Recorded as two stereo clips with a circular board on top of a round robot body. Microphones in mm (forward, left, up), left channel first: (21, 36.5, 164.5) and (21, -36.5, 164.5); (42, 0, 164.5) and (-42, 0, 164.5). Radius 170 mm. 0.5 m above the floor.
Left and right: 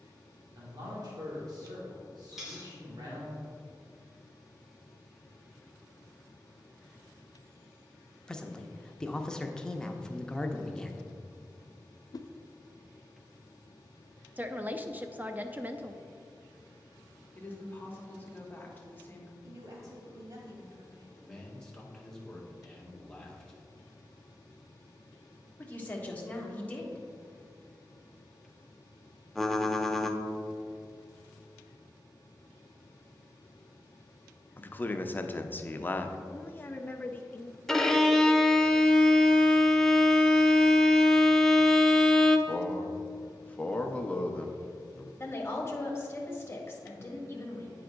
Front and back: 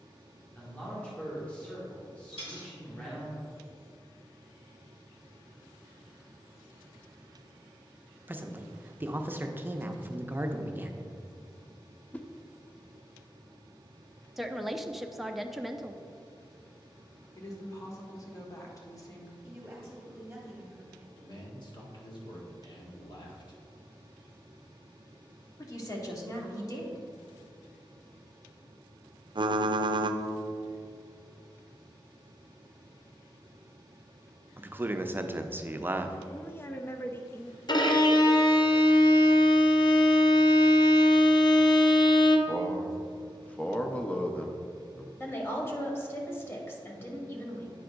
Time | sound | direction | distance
0.6 | a man speaking | 75° right | 2 m
2.3 | a dropped coin | 5° right | 2.5 m
8.3 | a man speaking | 160° left | 0.8 m
12.1 | a whoosh | 70° left | 0.5 m
14.4 | a woman speaking | 95° right | 0.6 m
17.4 | a woman speaking | 35° left | 1.6 m
19.4 | a woman speaking | 100° right | 1.7 m
21.2 | a man speaking | 10° left | 1.9 m
25.6 | a woman speaking | 30° left | 1.6 m
29.4 | typing on a keyboard | 175° left | 0.6 m
34.6 | a man speaking | 135° left | 0.7 m
36.3 | a woman speaking | 45° left | 0.8 m
37.7 | a violin | 10° left | 0.8 m
42.5 | a man speaking | 50° left | 1.0 m
45.2 | a woman speaking | 50° left | 1.7 m